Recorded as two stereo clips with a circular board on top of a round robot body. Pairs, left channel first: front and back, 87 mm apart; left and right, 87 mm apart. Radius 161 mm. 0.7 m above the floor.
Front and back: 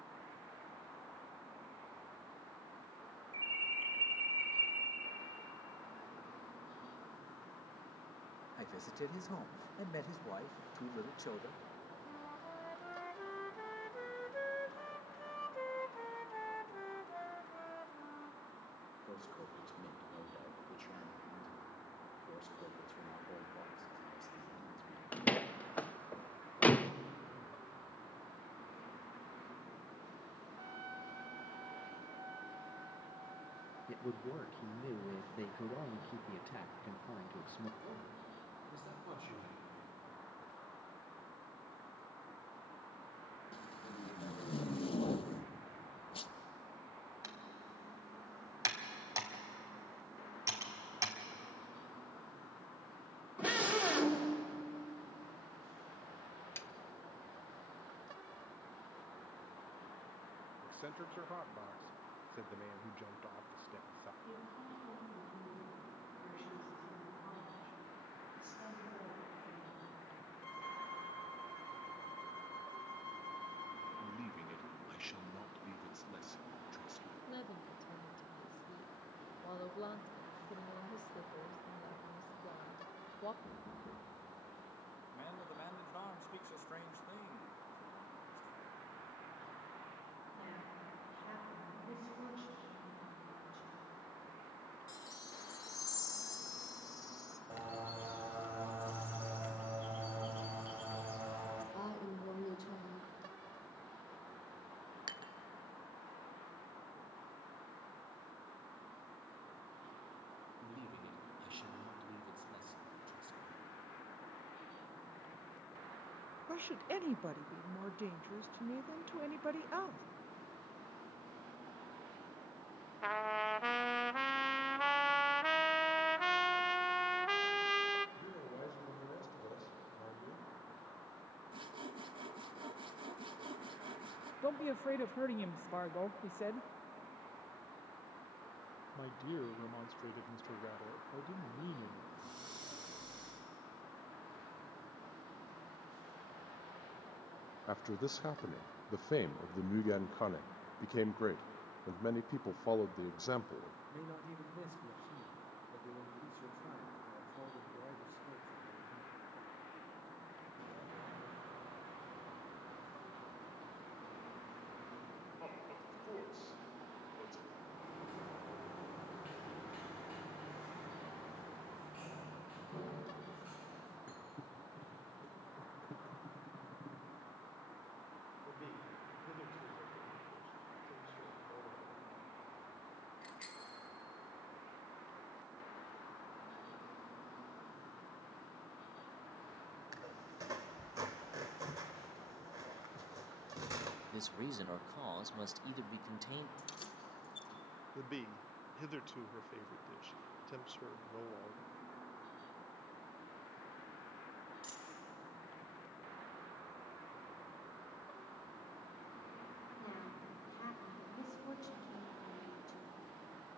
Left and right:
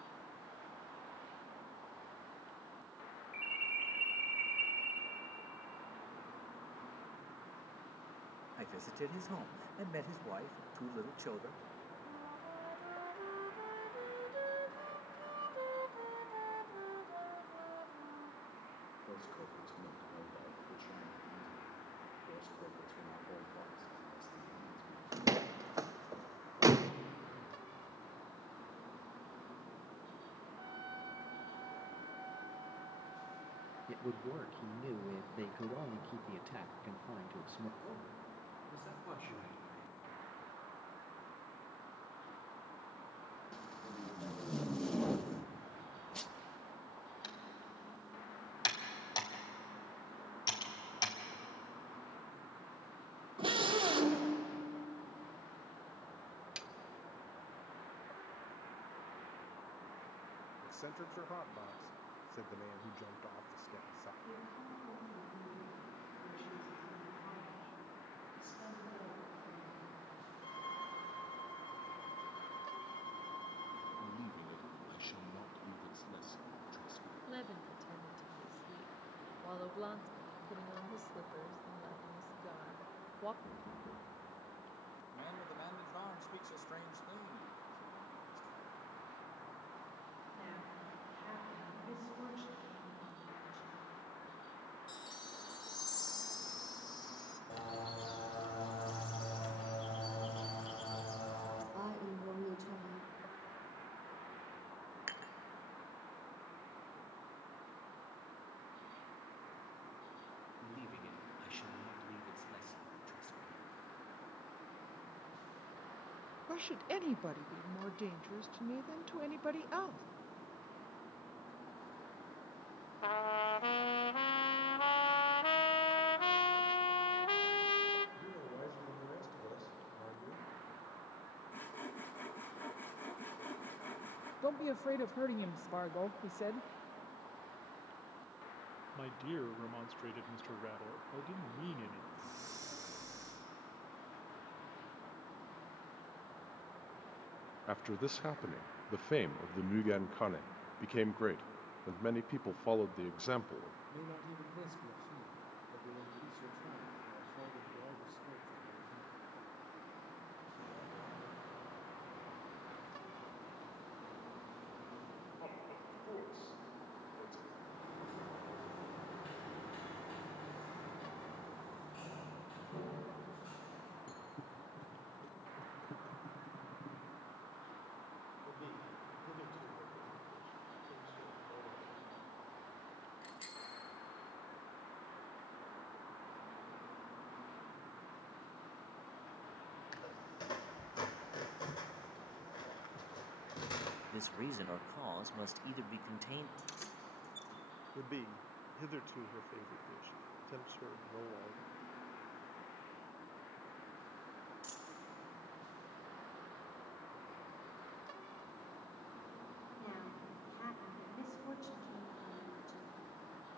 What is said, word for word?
I visited his home and met his wife and two little children. It would work, he knew, if they could only keep the attack confined to a small... Oh, is that what you mean? Eccentrics or hotbox, said the man who jumped off the steady side. Believing it, I shall not leave its lesson untested. Levin pretended to be asleep, while Oblonsky, putting on his slippers and lighting a cigar, walked... Man with the bandaged arm speaks a strange thing, said one priest finally. Captain, Captain, misfortune came upon me in China. I am growing tired. Believing it, I shall not leave its lesson untested. Why should anybody be more dangerous to me than to anybody else? You are wiser than the rest of us, aren't you? Don't be afraid of hurting him, Spargo, he said. My dear, remonstrated Mister Rattler, I didn't mean anything. After this happening, the fame of the Mugen Kane became great, and many people followed the example of... May not even this be a key that will increase your triumph while falling into all the scopes of your attack. Of course, but... Indeed, hitherto the hypocrites have been so boring. This reason or cause must either be contained... The bee, hitherto her favorite dish, tempts her no longer. Now, Captain, the misfortune came upon me in China.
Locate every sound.
3.3 s an alarm: 165° right, 5 m
8.6 s a man speaking: 40° right, 0.9 m
12.1 s a flute: 85° right, 0.8 m
19.1 s a man speaking: 85° left, 2 m
25.1 s a door slam: 65° right, 0.7 m
30.6 s a trumpet: 135° right, 3 m
33.9 s a man speaking: 40° right, 1.0 m
37.8 s a man speaking: 165° left, 3 m
43.5 s tape being pulled: 10° left, 0.7 m
47.2 s typing on a keyboard: 125° left, 2.0 m
53.4 s a scream: 105° right, 3 m
56.6 s a snare drum: 20° right, 0.9 m
60.6 s a man speaking: 120° left, 0.8 m
64.2 s a woman speaking: 105° left, 8.5 m
70.4 s a violin: 65° left, 5 m
74.0 s a man speaking: 95° left, 1.0 m
77.3 s a woman speaking: 10° right, 0.8 m
83.4 s knocking: 60° left, 1.6 m
85.1 s a man speaking: 55° left, 1.5 m
90.3 s a woman speaking: 175° right, 5.5 m
94.9 s a chime: 50° left, 0.6 m
97.5 s a bird: 115° left, 1.8 m
101.7 s a woman speaking: 45° right, 1.2 m
105.1 s dishes clattering: 150° right, 0.7 m
110.6 s a man speaking: 170° left, 1.7 m
116.5 s a woman speaking: 145° right, 0.6 m
123.0 s a trumpet: 90° left, 0.5 m
128.2 s a man speaking: 45° left, 3 m
131.5 s sawing: 160° left, 1.2 m
134.4 s a man speaking: 55° left, 0.6 m
138.9 s a man speaking: 5° left, 0.5 m
142.1 s breathing: 145° right, 1.8 m
147.7 s a man speaking: 15° left, 0.5 m
153.9 s a man speaking: 115° right, 1.3 m
160.6 s footsteps: 150° left, 2 m; by 165.3 s 135° left, 7 m
165.4 s a man speaking: 90° left, 4 m
167.5 s a sliding door: 105° left, 9.5 m
174.1 s a thud: 115° left, 2.5 m
178.4 s a man speaking: 75° left, 2.5 m
183.2 s a bicycle bell: 80° left, 3 m
189.9 s a squeak: 130° left, 0.7 m
194.1 s a man speaking: 145° right, 0.8 m
196.6 s keys jangling: 30° left, 1.4 m
197.9 s a man speaking: 100° right, 0.6 m
204.6 s a dropped coin: 155° right, 3.5 m
209.8 s a woman speaking: 45° left, 2 m